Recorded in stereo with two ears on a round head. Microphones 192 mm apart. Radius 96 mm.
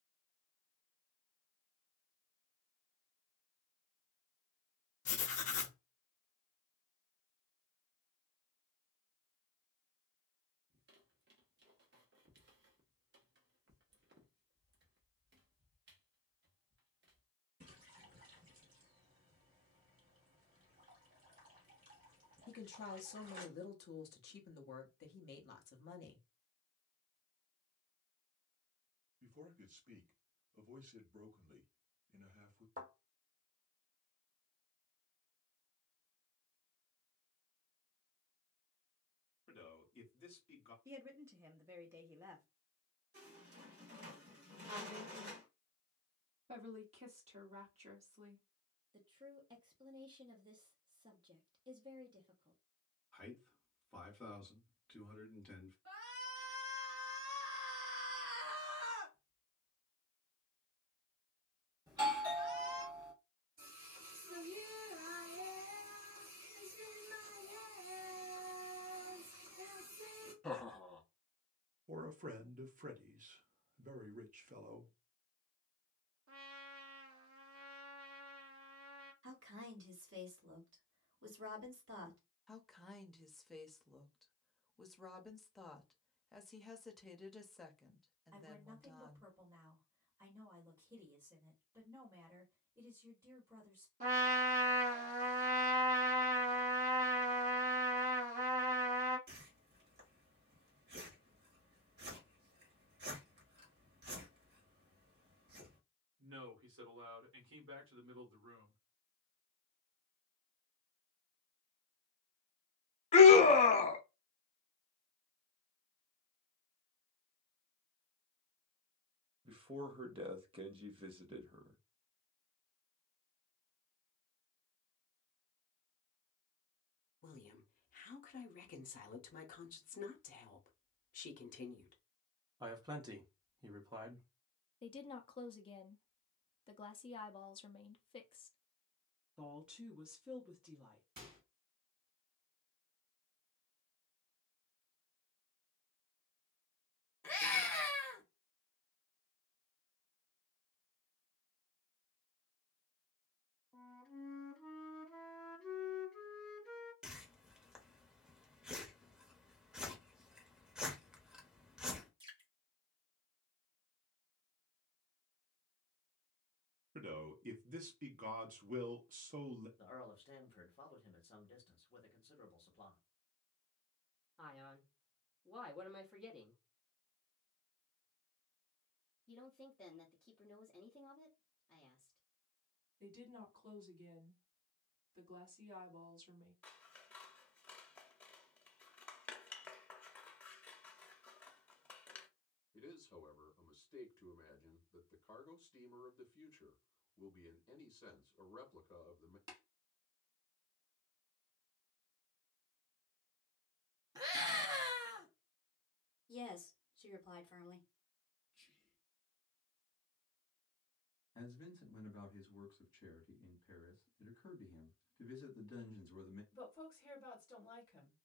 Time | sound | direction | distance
5.0 | writing | 35° left (ahead or behind) | 0.6 m
10.7 | a squeak | 50° right (ahead or behind) | 0.8 m
17.6 | a splash | 40° right (ahead or behind) | 1.6 m
22.5 | a woman speaking | 50° left (ahead or behind) | 0.9 m
29.2 | a man speaking | 40° right (ahead or behind) | 0.9 m
32.8 | a thud | 40° right (ahead or behind) | 1.5 m
39.5 | a man speaking | 25° left (ahead or behind) | 1.1 m
40.9 | a woman speaking | 15° right (ahead or behind) | 0.5 m
43.1 | a squeak | 40° right (ahead or behind) | 1.6 m
46.5 | a woman speaking | 30° right (ahead or behind) | 1.1 m
48.9 | a woman speaking | 20° right (ahead or behind) | 0.8 m
53.1 | a man speaking | 5° left (ahead or behind) | 1.2 m
55.9 | a shout | 55° right (ahead or behind) | 1.3 m
61.9 | a doorbell | 20° right (ahead or behind) | 1.3 m
63.6 | singing | 40° right (ahead or behind) | 1.7 m
70.4 | laughter | 5° left (ahead or behind) | 0.5 m
71.9 | a man speaking | 35° right (ahead or behind) | 0.6 m
76.3 | a trumpet | 65° right (ahead or behind) | 0.7 m
79.2 | a woman speaking | 60° right (ahead or behind) | 1.2 m
82.5 | a woman speaking | centre (ahead or behind) | 0.5 m
88.3 | a woman speaking | 20° right (ahead or behind) | 1.2 m
94.0 | a trumpet | 40° right (ahead or behind) | 1.3 m
99.3 | a whoosh | 50° right (ahead or behind) | 1.3 m
106.2 | a man speaking | 60° right (ahead or behind) | 1.1 m
113.1 | a scream | 30° left (ahead or behind) | 0.8 m
119.5 | a man speaking | 25° right (ahead or behind) | 0.6 m
127.2 | a woman speaking | 40° left (ahead or behind) | 0.8 m
132.6 | a man speaking | 20° right (ahead or behind) | 0.6 m
134.8 | a woman speaking | 25° left (ahead or behind) | 0.5 m
139.4 | a woman speaking | 5° right (ahead or behind) | 0.7 m
141.2 | a microwave | 40° right (ahead or behind) | 1.7 m
147.2 | a scream | 10° left (ahead or behind) | 0.9 m
153.7 | a flute | 5° left (ahead or behind) | 0.8 m
157.0 | a whoosh | 5° right (ahead or behind) | 0.6 m
162.2 | dripping | 25° right (ahead or behind) | 1.0 m
166.9 | a man speaking | 35° right (ahead or behind) | 0.6 m
169.8 | a man speaking | 25° left (ahead or behind) | 1.1 m
174.4 | a man speaking | 5° right (ahead or behind) | 0.9 m
179.3 | a woman speaking | 5° left (ahead or behind) | 1.0 m
183.0 | a woman speaking | 40° right (ahead or behind) | 1.7 m
186.6 | scissors | 10° left (ahead or behind) | 0.5 m
192.7 | a man speaking | 20° left (ahead or behind) | 1.1 m
199.5 | tapping | 20° right (ahead or behind) | 1.1 m
204.2 | a scream | 15° right (ahead or behind) | 0.6 m
206.3 | a woman speaking | 25° left (ahead or behind) | 0.8 m
208.5 | whispering | centre (ahead or behind) | 0.8 m
211.3 | a man speaking | 20° left (ahead or behind) | 1.7 m
216.5 | a woman speaking | 20° left (ahead or behind) | 1.4 m